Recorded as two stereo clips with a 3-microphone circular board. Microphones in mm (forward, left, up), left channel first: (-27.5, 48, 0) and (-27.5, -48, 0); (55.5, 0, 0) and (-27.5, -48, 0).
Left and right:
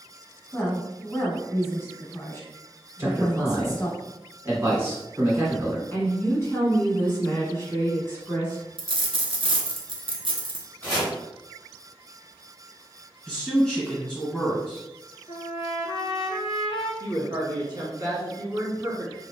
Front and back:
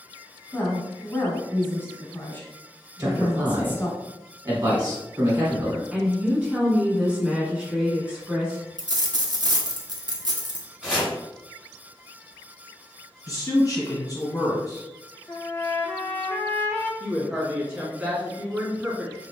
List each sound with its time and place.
0.5 s a woman speaking: 70° left, 1.1 m
3.0 s a man speaking: 140° right, 1.6 m
5.9 s a woman speaking: 135° left, 1.2 m
8.8 s a dropped coin: 110° right, 0.6 m
10.8 s chopping: 135° left, 1.7 m
13.3 s a man speaking: 15° left, 1.5 m
15.3 s a trumpet: 100° left, 0.7 m
17.0 s a woman speaking: 100° right, 1.5 m